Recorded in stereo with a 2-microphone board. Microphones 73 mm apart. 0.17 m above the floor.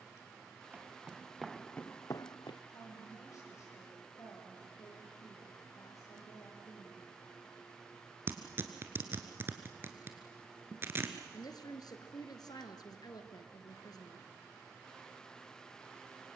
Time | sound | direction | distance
0.7 | footsteps | 20° right (ahead or behind) | 1.8 m
2.7 | a woman speaking | 50° left (ahead or behind) | 8 m
8.3 | tearing paper | 30° right (ahead or behind) | 1.9 m
11.3 | a woman speaking | 65° left (ahead or behind) | 2.5 m